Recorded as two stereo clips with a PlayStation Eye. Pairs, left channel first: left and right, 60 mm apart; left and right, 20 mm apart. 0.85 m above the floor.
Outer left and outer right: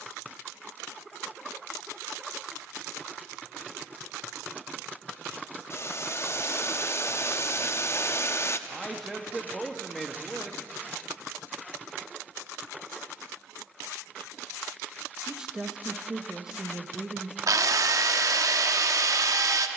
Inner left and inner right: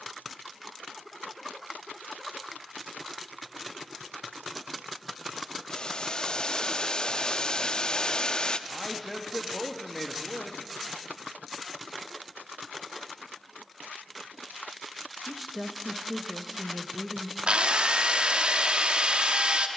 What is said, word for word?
I bet that both are made of wood. Which dusty figures in the breathing?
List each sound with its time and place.
5.7 s boiling: 45° left (ahead or behind), 0.5 m
8.7 s a man speaking: centre (ahead or behind), 1.1 m
15.3 s a woman speaking: 10° right (ahead or behind), 1.1 m
17.5 s a drill: 70° right (ahead or behind), 0.8 m